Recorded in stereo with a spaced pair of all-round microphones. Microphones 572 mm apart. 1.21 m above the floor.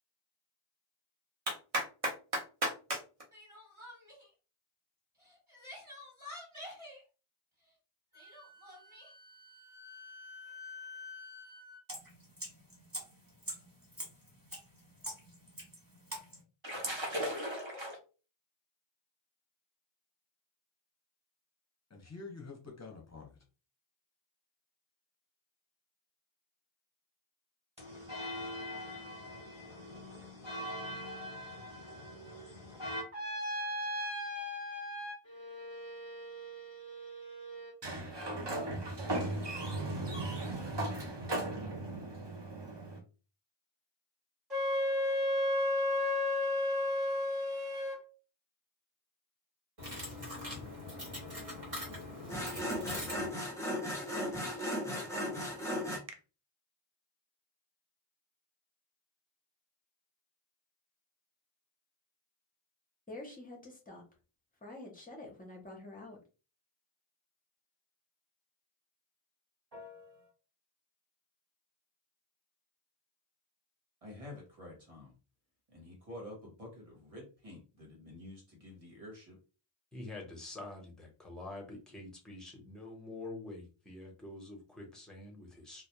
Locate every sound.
1.5 s a clap: 70° right (ahead or behind), 0.8 m
3.3 s crying: 55° right (ahead or behind), 1.4 m
8.1 s a flute: 30° right (ahead or behind), 1.3 m
11.9 s dripping: 35° right (ahead or behind), 0.9 m
16.6 s a splash: 55° right (ahead or behind), 0.7 m
21.9 s a man speaking: 30° left (ahead or behind), 0.7 m
27.8 s a bell: 10° right (ahead or behind), 1.3 m
33.1 s a trumpet: 80° right, 1.0 m
35.2 s a violin: 35° right (ahead or behind), 1.3 m
37.8 s a sliding door: 50° right (ahead or behind), 0.6 m
44.5 s a flute: 40° right (ahead or behind), 1.5 m
49.8 s cutlery clinking: 75° right (ahead or behind), 1.1 m
52.3 s sawing: 5° left (ahead or behind), 0.7 m
56.1 s a finger snap: 80° right, 0.5 m
63.1 s a woman speaking: 15° left (ahead or behind), 0.6 m
69.7 s a piano: 45° right (ahead or behind), 1.6 m
74.0 s a man speaking: 75° right (ahead or behind), 1.2 m
79.9 s a man speaking: centre (ahead or behind), 0.8 m